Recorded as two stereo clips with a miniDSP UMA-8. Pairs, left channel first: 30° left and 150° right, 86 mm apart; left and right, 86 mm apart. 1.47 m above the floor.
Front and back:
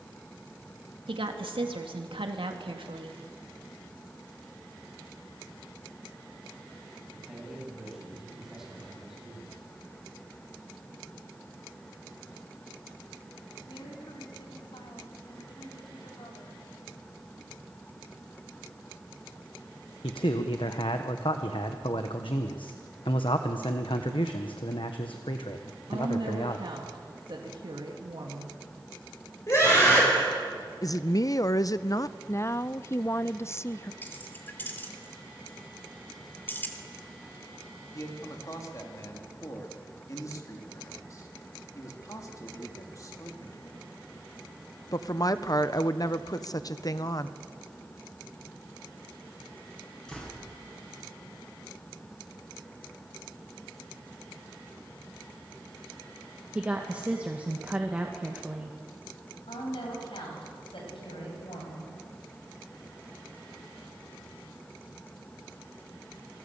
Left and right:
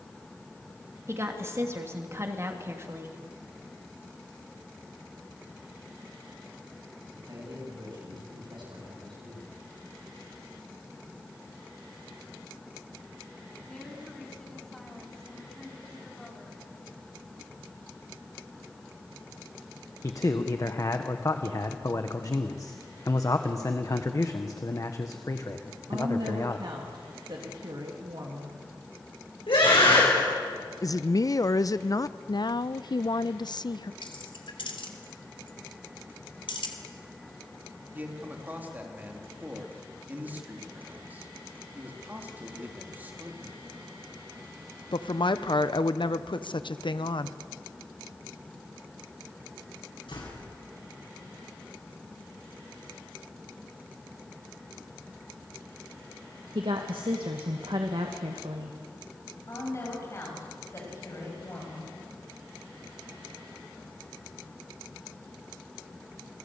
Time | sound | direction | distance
1.1 | a woman speaking | 150° right | 3 m
7.1 | a man speaking | 65° right | 10 m
13.7 | a woman speaking | 5° left | 4.5 m
20.0 | a man speaking | 40° left | 1.2 m
25.9 | a woman speaking | 120° right | 2.5 m
29.5 | a scream | 85° left | 6.5 m
30.8 | a man speaking | 60° left | 0.6 m
32.3 | a woman speaking | 80° left | 0.6 m
34.0 | keys jangling | 95° left | 2.5 m
37.9 | a man speaking | 20° right | 3 m
44.9 | a woman speaking | 75° left | 1.0 m
50.1 | a door slam | 110° left | 7.5 m
56.5 | a woman speaking | 75° right | 1.8 m
59.5 | a woman speaking | 35° left | 8 m